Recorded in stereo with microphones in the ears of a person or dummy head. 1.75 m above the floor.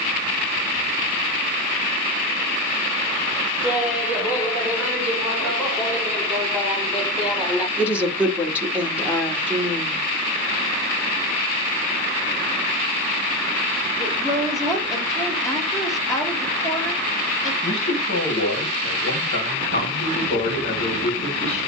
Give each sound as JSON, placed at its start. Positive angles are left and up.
{"t": 3.6, "sound": "laughter", "side_deg": 0, "distance_m": 2.5}
{"t": 7.8, "sound": "a woman speaking", "side_deg": 15, "distance_m": 3.0}
{"t": 14.0, "sound": "a woman speaking", "side_deg": 20, "distance_m": 2.5}
{"t": 17.6, "sound": "a man speaking", "side_deg": 70, "distance_m": 2.5}